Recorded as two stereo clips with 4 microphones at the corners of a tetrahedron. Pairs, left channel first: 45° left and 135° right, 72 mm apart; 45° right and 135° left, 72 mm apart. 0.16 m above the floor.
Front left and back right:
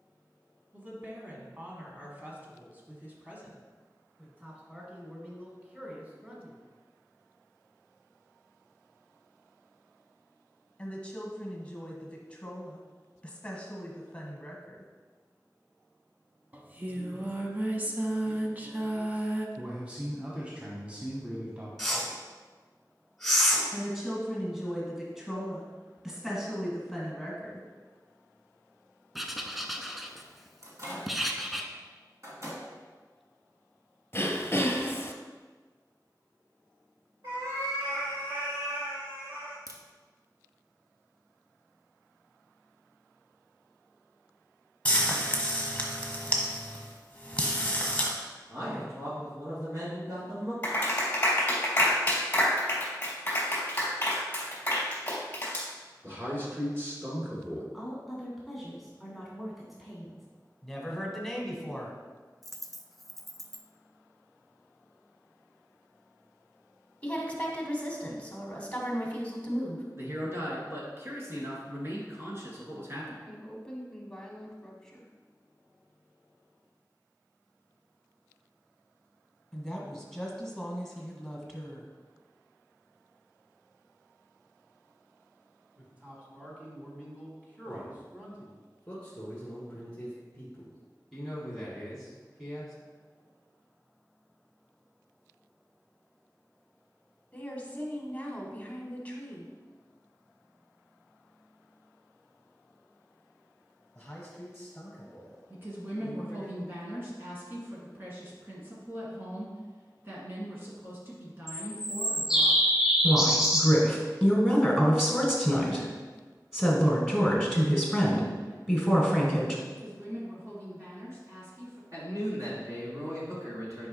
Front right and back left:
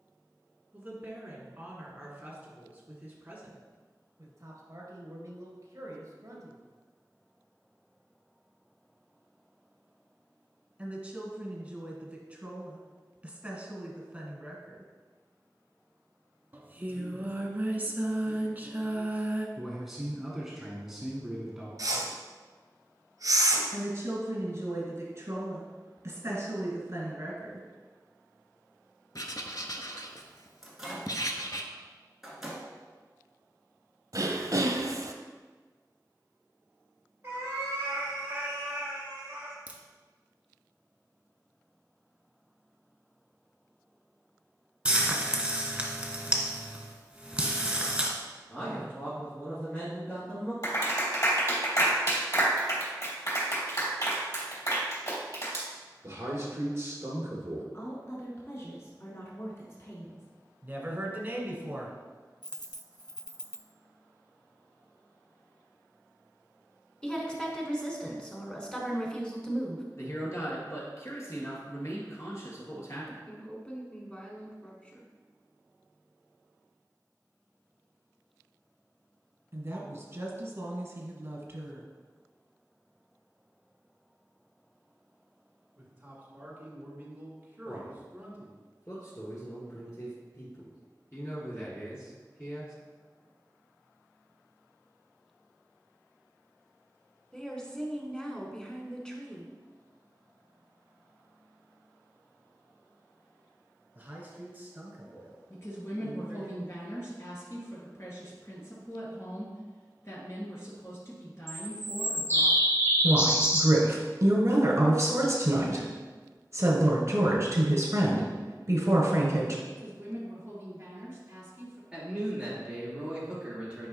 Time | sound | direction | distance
0.7 | a woman speaking | straight behind | 1.5 m
4.2 | a man speaking | 160° left | 1.8 m
10.8 | a woman speaking | 95° left | 1.2 m
16.5 | singing | straight behind | 0.6 m
19.6 | a man speaking | 150° right | 1.2 m
21.8 | a whoosh | 130° left | 0.9 m
23.7 | a woman speaking | 145° left | 1.7 m
29.1 | writing | 45° right | 0.6 m
30.6 | a microwave | 145° right | 1.7 m
34.1 | throat clearing | 100° left | 0.6 m
37.2 | a cat meowing | 165° right | 2 m
39.7 | a crack | 160° right | 1.0 m
44.9 | frying | 85° left | 1.2 m
48.5 | a man speaking | 120° right | 2.5 m
50.6 | a clap | 20° right | 3 m
56.0 | a man speaking | straight behind | 2 m
57.7 | a woman speaking | 50° right | 1.5 m
60.6 | a man speaking | 130° left | 1.1 m
62.4 | a dropped coin | 45° right | 0.5 m
67.0 | a woman speaking | 5° left | 1.1 m
70.0 | a man speaking | 85° right | 2.0 m
73.3 | a woman speaking | 20° right | 1.0 m
79.5 | a woman speaking | 130° left | 1.4 m
85.8 | a man speaking | 175° left | 1.7 m
87.7 | a man speaking | 25° right | 1.9 m
91.1 | a man speaking | 40° right | 1.5 m
97.3 | a woman speaking | 15° left | 1.1 m
104.0 | a man speaking | 110° left | 1.2 m
105.5 | a woman speaking | 80° right | 1.9 m
111.5 | a bird | 55° right | 1.0 m
113.0 | a woman speaking | 145° left | 1.3 m
119.7 | a woman speaking | 175° right | 2.5 m
121.9 | a man speaking | 150° right | 3 m